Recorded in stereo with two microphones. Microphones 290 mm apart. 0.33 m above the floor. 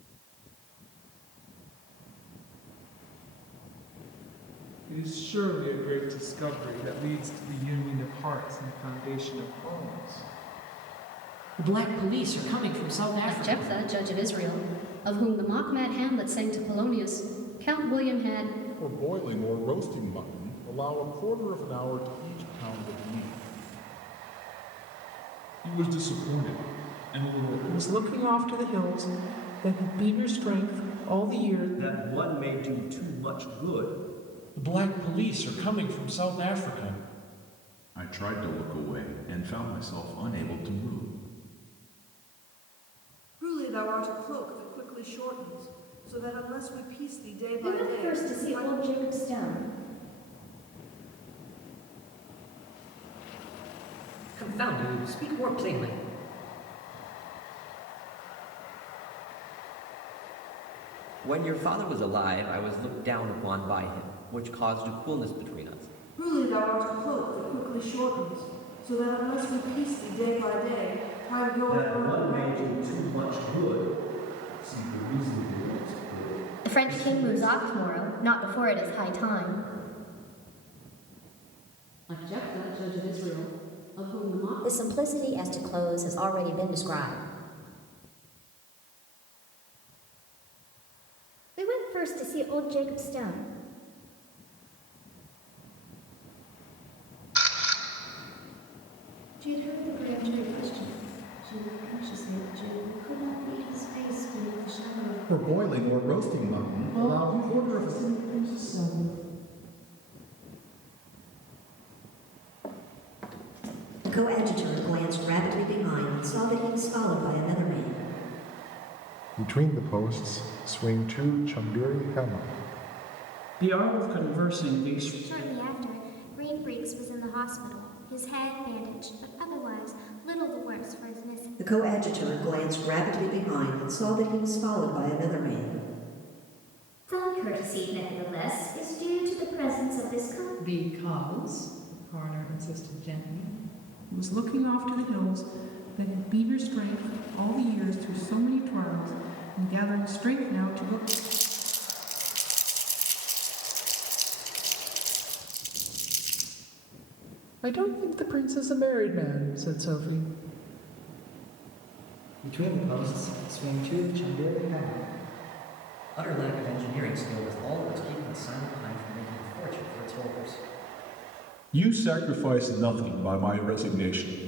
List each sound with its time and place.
4.9 s a woman speaking: 70° right (ahead or behind), 2.5 m; by 10.3 s 10° left (ahead or behind), 3.5 m
11.6 s a man speaking: 65° right (ahead or behind), 2.5 m
13.3 s a woman speaking: 30° right (ahead or behind), 1.7 m
18.8 s a man speaking: 20° left (ahead or behind), 1.4 m
25.6 s a man speaking: 40° right (ahead or behind), 2.5 m
27.7 s a woman speaking: 25° right (ahead or behind), 1.5 m
31.8 s a man speaking: 45° right (ahead or behind), 2.5 m
34.6 s a man speaking: 25° left (ahead or behind), 1.7 m
38.0 s a man speaking: 15° left (ahead or behind), 2.0 m
43.4 s a woman speaking: 60° right (ahead or behind), 3 m
47.6 s a woman speaking: 25° right (ahead or behind), 6 m
54.4 s a man speaking: centre (ahead or behind), 4 m
61.2 s a man speaking: 40° right (ahead or behind), 1.4 m
66.2 s a woman speaking: 15° left (ahead or behind), 3.5 m
71.7 s a man speaking: 70° right (ahead or behind), 6 m
76.7 s a woman speaking: 40° left (ahead or behind), 1.8 m
82.1 s a woman speaking: 15° right (ahead or behind), 3 m
84.6 s a woman speaking: 10° right (ahead or behind), 1.7 m
91.6 s a woman speaking: 30° right (ahead or behind), 1.0 m
97.3 s a camera shutter: 55° left (ahead or behind), 1.9 m
99.4 s a woman speaking: 70° right (ahead or behind), 6 m
105.3 s a man speaking: 55° right (ahead or behind), 1.5 m
106.9 s a woman speaking: 20° right (ahead or behind), 2.5 m
112.6 s running footsteps: 15° left (ahead or behind), 2.5 m; by 114.9 s 20° right (ahead or behind), 5 m
114.0 s a woman speaking: 75° right (ahead or behind), 5 m
119.4 s a man speaking: 5° left (ahead or behind), 0.8 m
123.6 s a woman speaking: 55° right (ahead or behind), 3.5 m
125.2 s a woman speaking: 60° left (ahead or behind), 1.7 m
131.6 s a woman speaking: 10° right (ahead or behind), 4.5 m
137.1 s a woman speaking: 10° left (ahead or behind), 4.5 m
140.6 s a woman speaking: 25° right (ahead or behind), 4 m
144.1 s a woman speaking: 60° right (ahead or behind), 2 m
151.1 s crumpling: 30° right (ahead or behind), 1.4 m
157.6 s a woman speaking: 15° right (ahead or behind), 1.0 m
162.4 s a man speaking: 55° right (ahead or behind), 6 m
166.2 s a man speaking: centre (ahead or behind), 5.5 m
171.7 s a man speaking: 5° right (ahead or behind), 1.6 m